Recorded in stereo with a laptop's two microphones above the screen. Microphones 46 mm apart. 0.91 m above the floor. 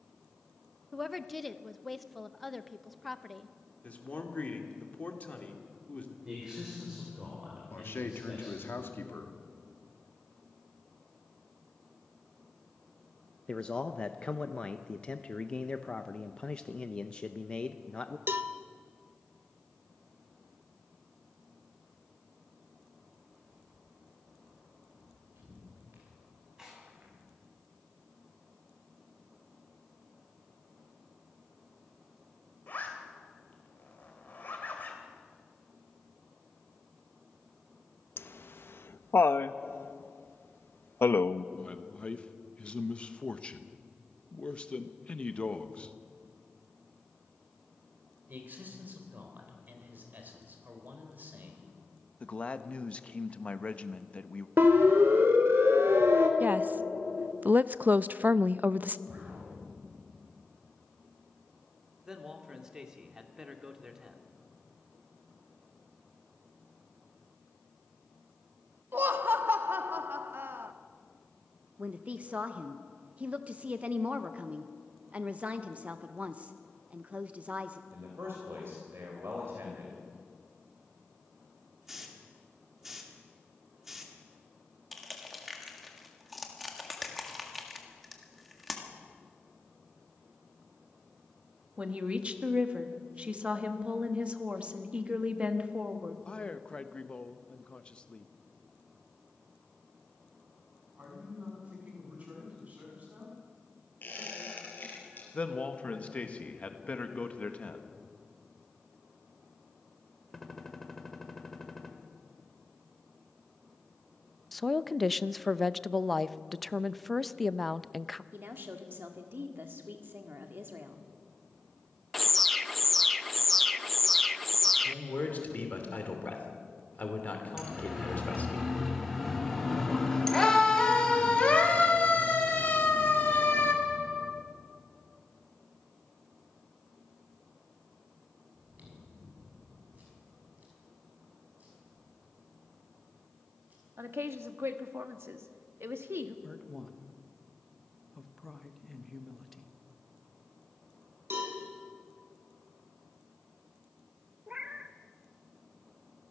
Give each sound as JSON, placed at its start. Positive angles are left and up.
{"t": 0.9, "sound": "a woman speaking", "side_deg": 5, "distance_m": 0.7}
{"t": 3.8, "sound": "a man speaking", "side_deg": 35, "distance_m": 3.0}
{"t": 6.2, "sound": "a man speaking", "side_deg": -15, "distance_m": 3.5}
{"t": 7.7, "sound": "a man speaking", "side_deg": 65, "distance_m": 2.0}
{"t": 13.5, "sound": "a man speaking", "side_deg": 25, "distance_m": 0.8}
{"t": 18.3, "sound": "a cowbell", "side_deg": -60, "distance_m": 1.0}
{"t": 23.2, "sound": "footsteps", "side_deg": -75, "distance_m": 5.5}
{"t": 26.6, "sound": "tearing paper", "side_deg": -15, "distance_m": 8.0}
{"t": 32.7, "sound": "a zipper", "side_deg": 45, "distance_m": 3.5}
{"t": 38.2, "sound": "laughter", "side_deg": 65, "distance_m": 0.6}
{"t": 41.5, "sound": "a man speaking", "side_deg": 30, "distance_m": 1.0}
{"t": 48.3, "sound": "a man speaking", "side_deg": -50, "distance_m": 4.0}
{"t": 52.2, "sound": "a man speaking", "side_deg": 30, "distance_m": 1.1}
{"t": 54.6, "sound": "a siren", "side_deg": -65, "distance_m": 3.0}
{"t": 56.4, "sound": "a woman speaking", "side_deg": -45, "distance_m": 0.5}
{"t": 59.1, "sound": "an explosion", "side_deg": -40, "distance_m": 4.0}
{"t": 62.0, "sound": "a man speaking", "side_deg": -15, "distance_m": 2.5}
{"t": 68.9, "sound": "laughter", "side_deg": -60, "distance_m": 1.3}
{"t": 71.8, "sound": "a woman speaking", "side_deg": -30, "distance_m": 0.9}
{"t": 77.9, "sound": "a man speaking", "side_deg": -70, "distance_m": 4.0}
{"t": 81.9, "sound": "a hiss", "side_deg": -5, "distance_m": 2.0}
{"t": 84.9, "sound": "crushing", "side_deg": 0, "distance_m": 1.8}
{"t": 91.8, "sound": "a woman speaking", "side_deg": -30, "distance_m": 1.9}
{"t": 96.2, "sound": "a man speaking", "side_deg": 25, "distance_m": 0.9}
{"t": 101.0, "sound": "a man speaking", "side_deg": -35, "distance_m": 6.0}
{"t": 104.0, "sound": "a squeak", "side_deg": 50, "distance_m": 4.0}
{"t": 105.3, "sound": "a man speaking", "side_deg": 35, "distance_m": 1.4}
{"t": 110.3, "sound": "a gunshot", "side_deg": 5, "distance_m": 1.4}
{"t": 114.5, "sound": "a woman speaking", "side_deg": 5, "distance_m": 0.6}
{"t": 118.3, "sound": "a woman speaking", "side_deg": -60, "distance_m": 1.7}
{"t": 122.1, "sound": "an alarm", "side_deg": 5, "distance_m": 0.5}
{"t": 124.8, "sound": "a man speaking", "side_deg": 40, "distance_m": 2.5}
{"t": 127.6, "sound": "a siren", "side_deg": -15, "distance_m": 3.5}
{"t": 138.5, "sound": "chewing", "side_deg": -40, "distance_m": 6.0}
{"t": 144.0, "sound": "a woman speaking", "side_deg": -75, "distance_m": 1.4}
{"t": 146.4, "sound": "a man speaking", "side_deg": 5, "distance_m": 1.1}
{"t": 151.3, "sound": "a cowbell", "side_deg": -70, "distance_m": 6.0}
{"t": 154.5, "sound": "a cat meowing", "side_deg": -30, "distance_m": 1.2}